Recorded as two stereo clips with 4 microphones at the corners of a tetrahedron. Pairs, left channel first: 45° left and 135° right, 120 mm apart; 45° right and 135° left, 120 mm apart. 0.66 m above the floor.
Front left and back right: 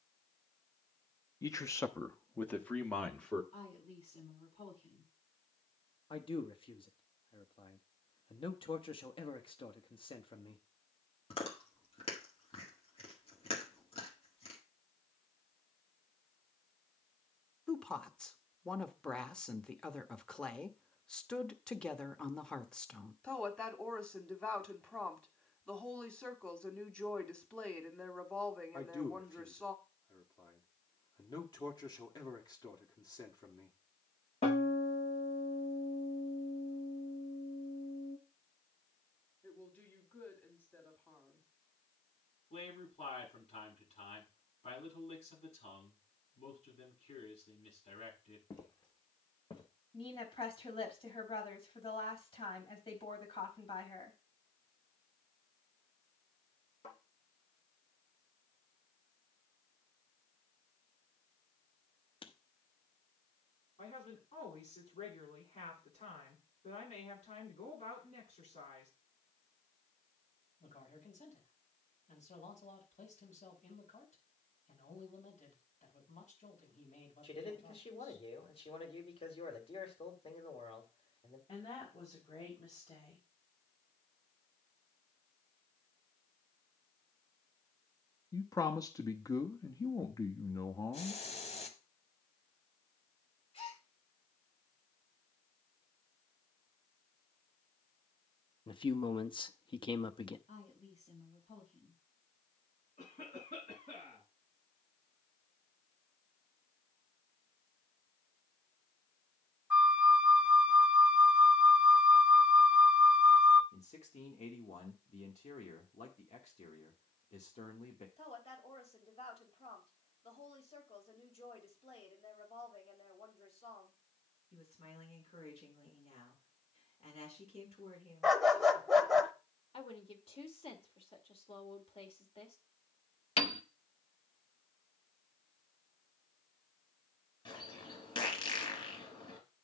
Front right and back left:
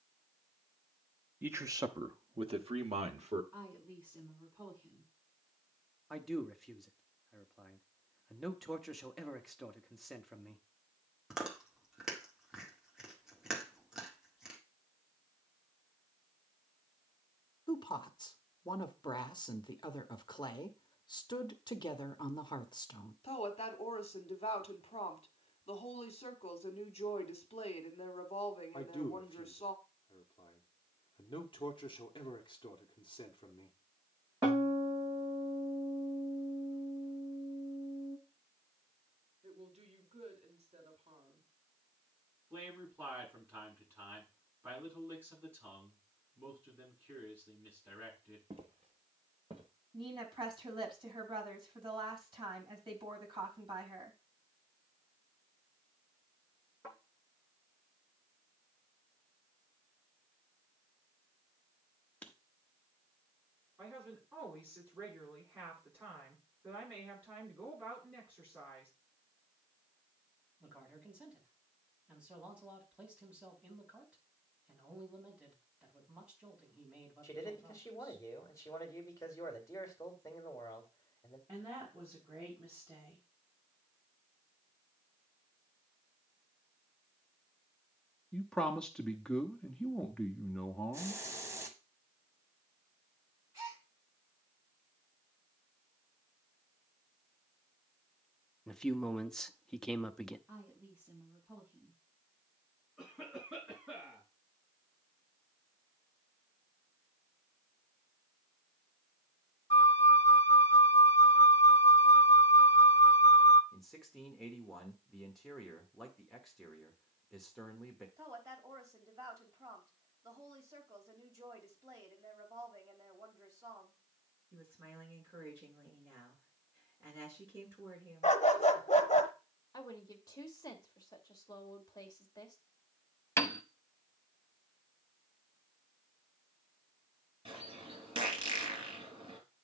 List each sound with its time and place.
1.4 s a man speaking: 75° left, 0.6 m; by 3.4 s 125° left, 1.4 m
3.5 s a woman speaking: 65° left, 7 m
6.1 s a man speaking: 45° left, 0.8 m
11.3 s chewing: 50° left, 1.8 m
17.7 s a woman speaking: 35° right, 0.9 m
23.2 s a woman speaking: 35° right, 1.8 m
28.7 s a man speaking: 5° right, 1.2 m
34.4 s a guitar: 70° left, 8 m
39.4 s a woman speaking: 120° left, 2.0 m
42.5 s a man speaking: 65° left, 7 m
48.5 s footsteps: 95° left, 2 m; by 49.7 s 90° left, 3 m
49.9 s a woman speaking: 85° left, 4 m
56.8 s a thud: 75° left, 8 m
62.2 s writing: 30° left, 0.9 m
63.8 s a woman speaking: 60° left, 7.5 m
70.6 s a man speaking: 55° left, 4.5 m
77.2 s a man speaking: 15° left, 2.5 m
81.5 s a woman speaking: 70° left, 4 m
88.3 s a man speaking: 30° left, 0.8 m
90.9 s a hiss: 70° left, 1.5 m
93.5 s a gasp: 75° left, 4 m
98.7 s a man speaking: 40° left, 0.6 m
100.5 s a woman speaking: 60° left, 4.5 m
103.0 s a cough: 50° left, 6.5 m
109.7 s a flute: 60° right, 0.7 m
113.7 s a man speaking: 40° left, 1.3 m
118.2 s a woman speaking: 75° left, 3 m
124.5 s a woman speaking: 65° left, 6.5 m
128.2 s a dog barking: 45° right, 1.0 m
129.7 s a woman speaking: 10° left, 1.8 m
133.4 s a piano: 25° left, 0.8 m
137.4 s a bird: 90° left, 3 m